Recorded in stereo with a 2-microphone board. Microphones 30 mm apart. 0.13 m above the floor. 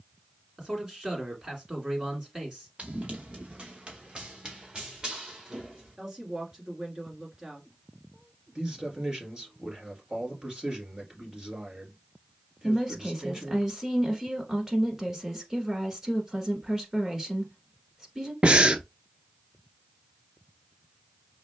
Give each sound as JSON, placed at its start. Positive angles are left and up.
{"t": 0.6, "sound": "a man speaking", "side_deg": -20, "distance_m": 1.7}
{"t": 2.8, "sound": "running footsteps", "side_deg": -50, "distance_m": 1.1}
{"t": 6.0, "sound": "a woman speaking", "side_deg": -20, "distance_m": 2.0}
{"t": 8.6, "sound": "a man speaking", "side_deg": -25, "distance_m": 2.0}
{"t": 12.6, "sound": "a woman speaking", "side_deg": -15, "distance_m": 1.1}
{"t": 18.4, "sound": "breathing", "side_deg": -40, "distance_m": 0.5}